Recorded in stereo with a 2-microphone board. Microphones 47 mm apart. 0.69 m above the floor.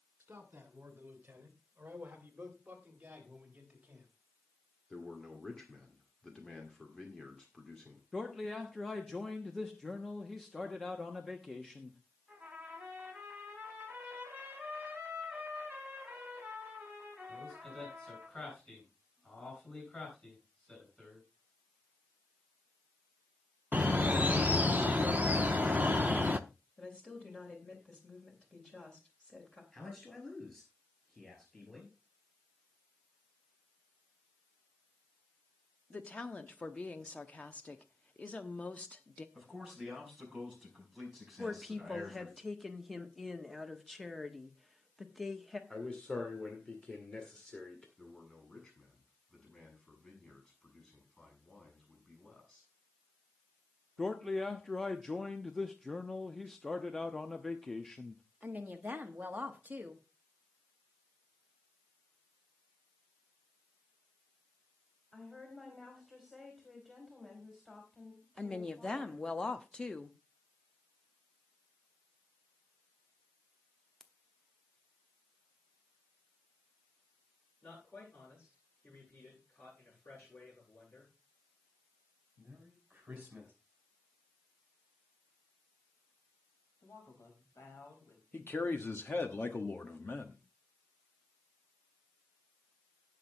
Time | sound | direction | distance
0.2 | a man speaking | 50° right (ahead or behind) | 3 m
4.9 | a man speaking | 10° left (ahead or behind) | 2 m
8.1 | a man speaking | 5° left (ahead or behind) | 1.2 m
12.3 | a trumpet | 20° right (ahead or behind) | 4.5 m
17.3 | a man speaking | 25° left (ahead or behind) | 8 m
23.7 | a bird | 35° right (ahead or behind) | 0.6 m
26.8 | a woman speaking | 25° left (ahead or behind) | 3 m
29.7 | a man speaking | 15° left (ahead or behind) | 6 m
35.9 | a woman speaking | 30° left (ahead or behind) | 1.0 m
39.4 | a man speaking | centre (ahead or behind) | 4.5 m
41.4 | a woman speaking | centre (ahead or behind) | 1.3 m
45.7 | a man speaking | 20° left (ahead or behind) | 1.8 m
48.0 | a man speaking | 20° left (ahead or behind) | 7.5 m
54.0 | a man speaking | 10° left (ahead or behind) | 0.7 m
58.4 | a woman speaking | 35° right (ahead or behind) | 1.3 m
65.1 | a woman speaking | 5° left (ahead or behind) | 3 m
68.4 | a woman speaking | 20° left (ahead or behind) | 0.8 m
74.0 | a ringtone | 10° left (ahead or behind) | 0.9 m
77.6 | a man speaking | 45° left (ahead or behind) | 9.5 m
82.4 | a man speaking | 30° right (ahead or behind) | 5 m
86.8 | a man speaking | 70° left (ahead or behind) | 4.5 m
88.3 | a man speaking | 45° left (ahead or behind) | 1.2 m